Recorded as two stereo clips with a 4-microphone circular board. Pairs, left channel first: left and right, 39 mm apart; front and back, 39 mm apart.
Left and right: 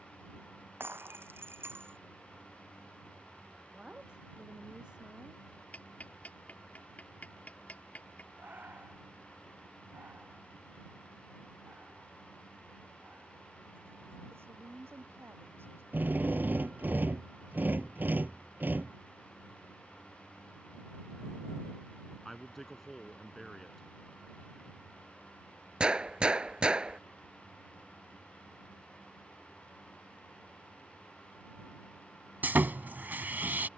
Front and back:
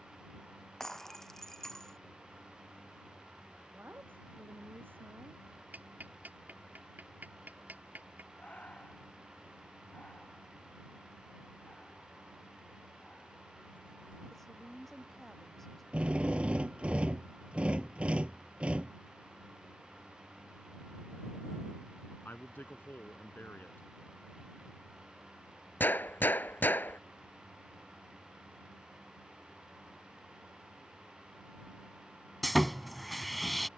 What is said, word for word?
What? We're gonna move snow? The saloons and taverns. I will dig a hole and bury it.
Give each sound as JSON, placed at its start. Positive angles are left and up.
{"t": 0.8, "sound": "breaking glass", "azimuth_deg": -80}
{"t": 3.7, "sound": "a woman speaking", "azimuth_deg": -155}
{"t": 5.7, "sound": "ticking", "azimuth_deg": 140}
{"t": 8.4, "sound": "breathing", "azimuth_deg": -55}
{"t": 14.3, "sound": "a woman speaking", "azimuth_deg": -85}
{"t": 15.9, "sound": "a drill", "azimuth_deg": -125}
{"t": 22.2, "sound": "a man speaking", "azimuth_deg": 5}
{"t": 25.8, "sound": "a gunshot", "azimuth_deg": -25}
{"t": 32.4, "sound": "sawing", "azimuth_deg": -90}